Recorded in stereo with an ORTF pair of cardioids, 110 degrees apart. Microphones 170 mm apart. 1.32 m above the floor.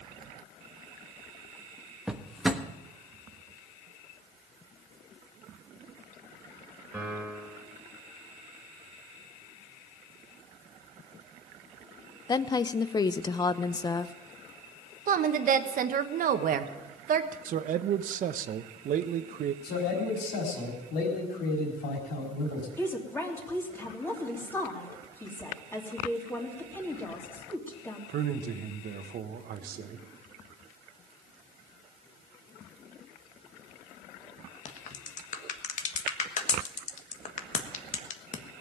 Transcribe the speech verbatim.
Then place in the freezer to harden and serve. Plumb in the dead center of nowhere. Third. Sir Edward Cecil lately created. Sir Edward Cecil lately created Viscount Littleton. He's a grand place that have a lovely side, he said, as he gave one of the penny dolls a scoot down. Turning to him, therefore, I say.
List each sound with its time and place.
2.1 s a drawer: 5° right, 1.1 m
6.9 s a piano: 10° right, 3.5 m
12.3 s a woman speaking: 25° left, 0.7 m
15.1 s a woman speaking: 55° right, 1.3 m
17.4 s a man speaking: 55° right, 0.8 m
19.6 s a man speaking: 65° left, 4.5 m
22.8 s a woman speaking: 15° left, 3 m
28.1 s a man speaking: 60° right, 1.3 m
34.6 s a crack: 45° left, 1.5 m